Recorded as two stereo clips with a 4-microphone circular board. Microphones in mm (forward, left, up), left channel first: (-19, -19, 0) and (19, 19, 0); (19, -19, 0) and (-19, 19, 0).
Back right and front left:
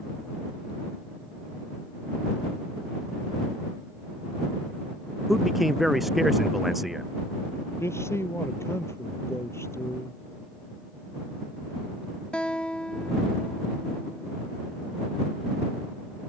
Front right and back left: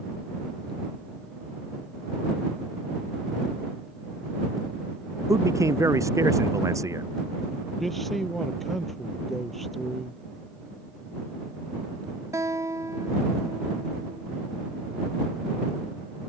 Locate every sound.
5.3 s a man speaking: 130° left
7.8 s a man speaking: 135° right
12.3 s a guitar: 155° left